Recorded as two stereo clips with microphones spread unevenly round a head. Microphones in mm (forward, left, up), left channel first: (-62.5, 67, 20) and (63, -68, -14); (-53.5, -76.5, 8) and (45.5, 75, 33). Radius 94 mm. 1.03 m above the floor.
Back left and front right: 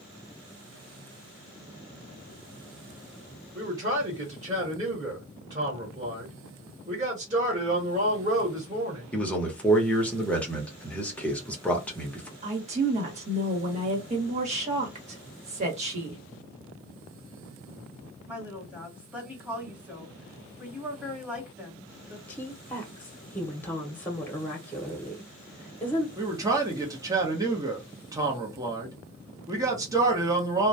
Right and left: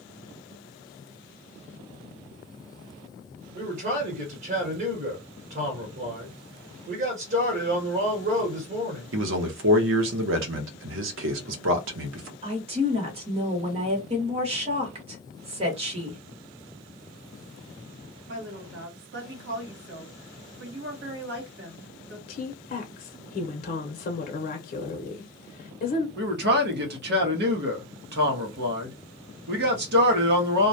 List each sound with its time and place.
3.5 s a man speaking: 10° left, 1.2 m
9.1 s a man speaking: 45° left, 0.9 m
12.4 s a woman speaking: 5° right, 1.2 m
18.3 s a woman speaking: 30° left, 1.3 m
22.3 s a woman speaking: 140° right, 0.7 m
26.2 s a man speaking: 20° left, 0.8 m